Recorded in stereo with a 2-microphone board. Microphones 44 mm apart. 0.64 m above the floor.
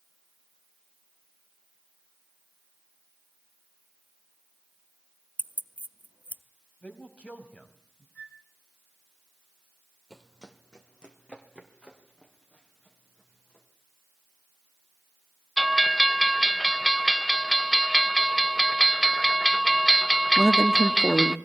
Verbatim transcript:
They will kill him. One of them came forward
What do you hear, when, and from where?
5.4 s keys jangling: 45° right (ahead or behind), 0.6 m
6.8 s a man speaking: 30° left (ahead or behind), 3.5 m
8.2 s a flute: 35° left (ahead or behind), 3.5 m
10.1 s running footsteps: 5° left (ahead or behind), 1.1 m; by 13.6 s 25° left (ahead or behind), 6.5 m
15.6 s a bell: 5° right (ahead or behind), 0.5 m
20.4 s a woman speaking: 5° right (ahead or behind), 0.9 m